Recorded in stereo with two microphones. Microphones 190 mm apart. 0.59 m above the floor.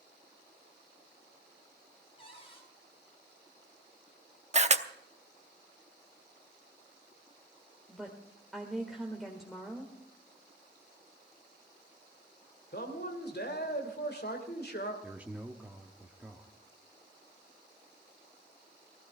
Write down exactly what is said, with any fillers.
But I may come again tomorrow? Someone's dead for certain, sure. There's no God but God.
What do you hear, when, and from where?
2.2 s a cupboard door: 30° left (ahead or behind), 4 m
4.5 s a camera shutter: 35° right (ahead or behind), 0.7 m
7.9 s a woman speaking: centre (ahead or behind), 1.5 m
12.7 s a man speaking: 60° left (ahead or behind), 2 m
15.0 s a man speaking: 10° right (ahead or behind), 1.0 m